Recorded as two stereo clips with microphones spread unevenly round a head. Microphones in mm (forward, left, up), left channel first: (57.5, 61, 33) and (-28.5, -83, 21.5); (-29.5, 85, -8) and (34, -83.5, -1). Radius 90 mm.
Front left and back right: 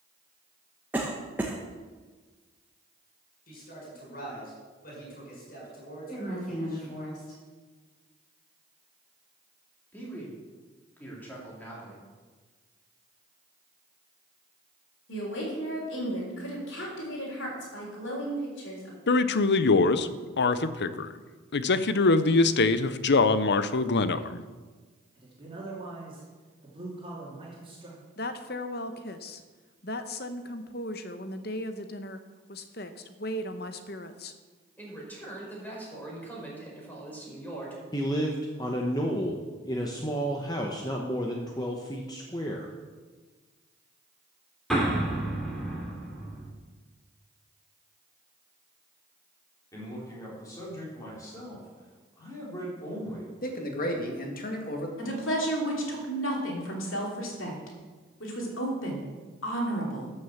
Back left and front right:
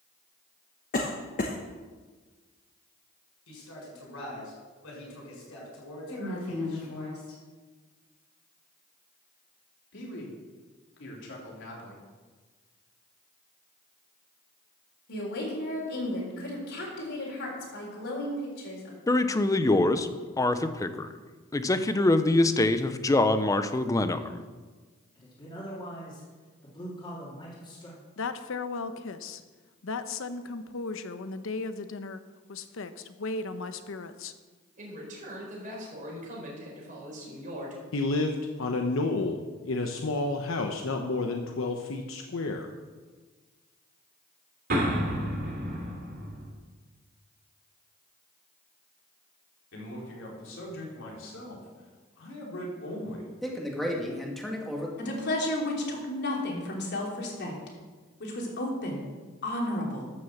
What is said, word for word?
She started to rise, but he took a step towards her. There's nothing in the forest. Pee-wee, Peter chuckled happily. The Awakener of England could have captivated hearts by glowing pictures of... Very truly yours, Arthur Pickering, executor of the estate of John Marshall Glenarm. Had it been otherwise, the blue column might have struck... That farewell kiss, that sudden composure when the day of the dinner was fixed, weighed on my spirits. In return, the Vexor incumbent had to follow the senior to... He lived on a knoll, in a small house not more than twelve feet square. In looking up the subject myself, I have read only... Thicken the gravy and turn it over... And a pleasure which took nothing from self-respect, which was open, honorable,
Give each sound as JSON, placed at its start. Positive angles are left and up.
{"t": 0.9, "sound": "a cough", "azimuth_deg": 160, "distance_m": 1.0}
{"t": 3.5, "sound": "a man speaking", "azimuth_deg": 100, "distance_m": 6.0}
{"t": 6.1, "sound": "a woman speaking", "azimuth_deg": 110, "distance_m": 6.5}
{"t": 9.9, "sound": "a man speaking", "azimuth_deg": 140, "distance_m": 3.0}
{"t": 15.1, "sound": "a woman speaking", "azimuth_deg": 85, "distance_m": 4.0}
{"t": 19.1, "sound": "a man speaking", "azimuth_deg": 40, "distance_m": 0.7}
{"t": 25.1, "sound": "a man speaking", "azimuth_deg": 175, "distance_m": 2.5}
{"t": 28.2, "sound": "a woman speaking", "azimuth_deg": 95, "distance_m": 0.9}
{"t": 34.8, "sound": "a man speaking", "azimuth_deg": -20, "distance_m": 5.0}
{"t": 37.9, "sound": "a man speaking", "azimuth_deg": 130, "distance_m": 0.9}
{"t": 44.7, "sound": "an explosion", "azimuth_deg": -25, "distance_m": 3.5}
{"t": 49.7, "sound": "a man speaking", "azimuth_deg": 130, "distance_m": 4.0}
{"t": 53.4, "sound": "a man speaking", "azimuth_deg": 20, "distance_m": 2.0}
{"t": 55.0, "sound": "a woman speaking", "azimuth_deg": 80, "distance_m": 3.0}